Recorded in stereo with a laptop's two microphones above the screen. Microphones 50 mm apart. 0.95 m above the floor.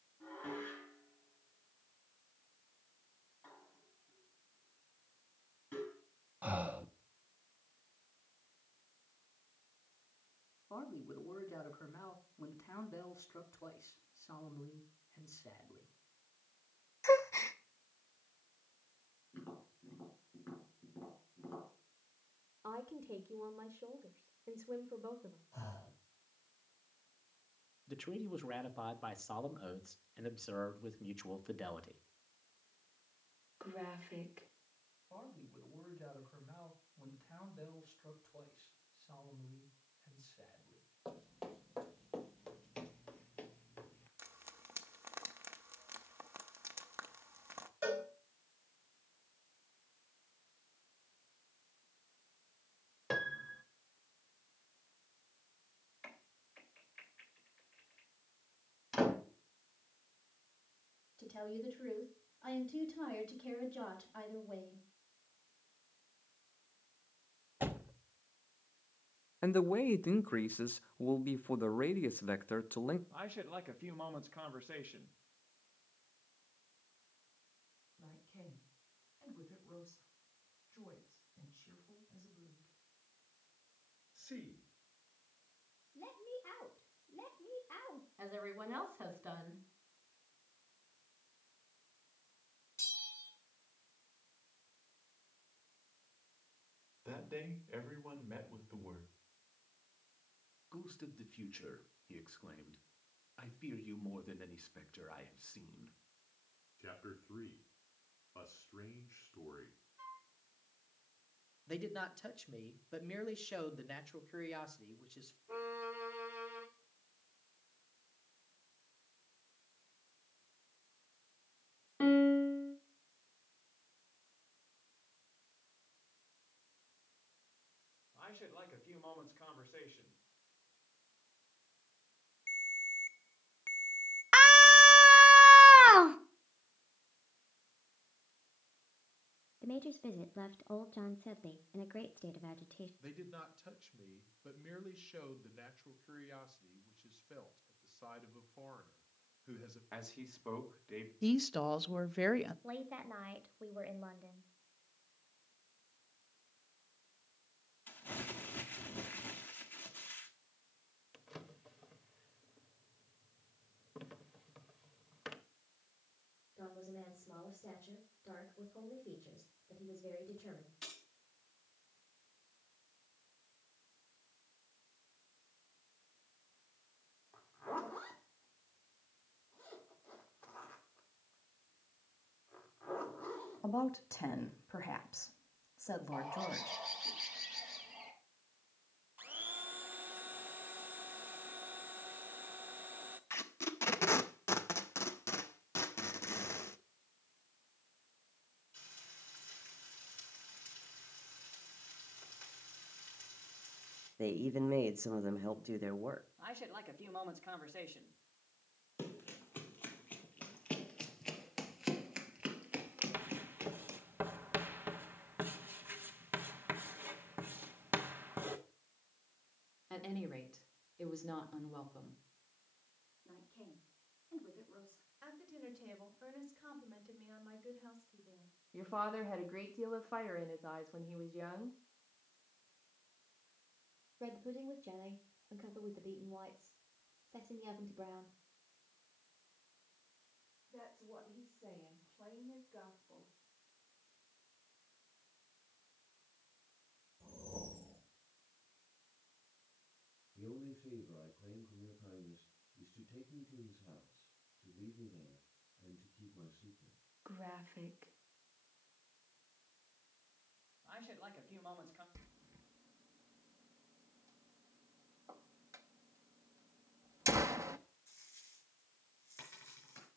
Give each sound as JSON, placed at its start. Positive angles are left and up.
{"t": 0.2, "sound": "dishes clattering", "side_deg": 30, "distance_m": 8.5}
{"t": 6.4, "sound": "breathing", "side_deg": -30, "distance_m": 0.6}
{"t": 10.7, "sound": "a man speaking", "side_deg": 75, "distance_m": 1.9}
{"t": 17.0, "sound": "a gasp", "side_deg": 65, "distance_m": 0.6}
{"t": 19.3, "sound": "tapping", "side_deg": 40, "distance_m": 5.5}
{"t": 22.6, "sound": "a woman speaking", "side_deg": -55, "distance_m": 1.1}
{"t": 25.5, "sound": "breathing", "side_deg": 75, "distance_m": 3.5}
{"t": 27.9, "sound": "a man speaking", "side_deg": 5, "distance_m": 1.4}
{"t": 33.6, "sound": "a woman speaking", "side_deg": -25, "distance_m": 3.5}
{"t": 35.1, "sound": "a man speaking", "side_deg": 20, "distance_m": 7.0}
{"t": 41.0, "sound": "footsteps", "side_deg": -5, "distance_m": 2.0}
{"t": 44.2, "sound": "frying", "side_deg": -50, "distance_m": 0.7}
{"t": 47.8, "sound": "a cowbell", "side_deg": -40, "distance_m": 3.5}
{"t": 53.1, "sound": "a piano", "side_deg": 5, "distance_m": 0.6}
{"t": 56.0, "sound": "a crack", "side_deg": 15, "distance_m": 3.0}
{"t": 58.9, "sound": "a door slam", "side_deg": 0, "distance_m": 4.0}
{"t": 61.2, "sound": "a woman speaking", "side_deg": 25, "distance_m": 7.0}
{"t": 67.6, "sound": "a door slam", "side_deg": -40, "distance_m": 0.9}
{"t": 69.4, "sound": "a man speaking", "side_deg": 35, "distance_m": 0.5}
{"t": 73.1, "sound": "a man speaking", "side_deg": -30, "distance_m": 0.8}
{"t": 78.0, "sound": "a woman speaking", "side_deg": 50, "distance_m": 7.0}
{"t": 84.2, "sound": "a man speaking", "side_deg": -10, "distance_m": 5.0}
{"t": 86.0, "sound": "a woman speaking", "side_deg": 50, "distance_m": 1.5}
{"t": 88.2, "sound": "a woman speaking", "side_deg": -40, "distance_m": 4.0}
{"t": 92.8, "sound": "a bell", "side_deg": 70, "distance_m": 2.5}
{"t": 97.0, "sound": "a man speaking", "side_deg": -30, "distance_m": 3.5}
{"t": 100.7, "sound": "a man speaking", "side_deg": 20, "distance_m": 1.6}
{"t": 106.8, "sound": "a man speaking", "side_deg": 75, "distance_m": 2.0}
{"t": 110.0, "sound": "a flute", "side_deg": -55, "distance_m": 1.4}
{"t": 111.7, "sound": "a man speaking", "side_deg": 10, "distance_m": 1.5}
{"t": 115.5, "sound": "a violin", "side_deg": -40, "distance_m": 2.5}
{"t": 122.0, "sound": "a piano", "side_deg": 40, "distance_m": 3.0}
{"t": 128.1, "sound": "a man speaking", "side_deg": 40, "distance_m": 3.0}
{"t": 132.5, "sound": "a ringtone", "side_deg": 45, "distance_m": 0.7}
{"t": 134.3, "sound": "a scream", "side_deg": -20, "distance_m": 0.7}
{"t": 139.6, "sound": "a woman speaking", "side_deg": 35, "distance_m": 0.7}
{"t": 143.0, "sound": "a man speaking", "side_deg": -10, "distance_m": 1.5}
{"t": 149.9, "sound": "a man speaking", "side_deg": -10, "distance_m": 2.5}
{"t": 151.2, "sound": "a woman speaking", "side_deg": 0, "distance_m": 0.5}
{"t": 152.6, "sound": "a woman speaking", "side_deg": -30, "distance_m": 1.0}
{"t": 157.9, "sound": "crumpling", "side_deg": 40, "distance_m": 1.2}
{"t": 161.1, "sound": "a drawer", "side_deg": 0, "distance_m": 0.8}
{"t": 166.6, "sound": "a woman speaking", "side_deg": 50, "distance_m": 4.0}
{"t": 170.8, "sound": "keys jangling", "side_deg": 10, "distance_m": 5.5}
{"t": 177.3, "sound": "a zipper", "side_deg": 30, "distance_m": 3.0}
{"t": 183.6, "sound": "a woman speaking", "side_deg": 65, "distance_m": 1.5}
{"t": 186.1, "sound": "a bird", "side_deg": -10, "distance_m": 4.0}
{"t": 189.2, "sound": "a blender", "side_deg": -40, "distance_m": 0.8}
{"t": 193.3, "sound": "tape being pulled", "side_deg": 55, "distance_m": 0.6}
{"t": 198.7, "sound": "frying", "side_deg": 35, "distance_m": 8.0}
{"t": 204.2, "sound": "a man speaking", "side_deg": -55, "distance_m": 0.5}
{"t": 206.4, "sound": "a man speaking", "side_deg": -45, "distance_m": 1.7}
{"t": 209.0, "sound": "running footsteps", "side_deg": 45, "distance_m": 2.0}
{"t": 213.1, "sound": "writing", "side_deg": -40, "distance_m": 0.8}
{"t": 219.9, "sound": "a woman speaking", "side_deg": 10, "distance_m": 3.0}
{"t": 223.2, "sound": "a woman speaking", "side_deg": 30, "distance_m": 8.0}
{"t": 225.2, "sound": "a woman speaking", "side_deg": -15, "distance_m": 4.5}
{"t": 228.7, "sound": "a woman speaking", "side_deg": 0, "distance_m": 1.4}
{"t": 234.2, "sound": "a woman speaking", "side_deg": -60, "distance_m": 1.4}
{"t": 240.7, "sound": "a woman speaking", "side_deg": 15, "distance_m": 4.0}
{"t": 247.2, "sound": "a whoosh", "side_deg": -35, "distance_m": 3.5}
{"t": 250.3, "sound": "a man speaking", "side_deg": 55, "distance_m": 4.0}
{"t": 257.2, "sound": "a woman speaking", "side_deg": -40, "distance_m": 1.4}
{"t": 260.8, "sound": "a man speaking", "side_deg": -40, "distance_m": 3.0}
{"t": 262.1, "sound": "a door slam", "side_deg": -80, "distance_m": 0.5}
{"t": 268.1, "sound": "a dropped coin", "side_deg": 50, "distance_m": 4.5}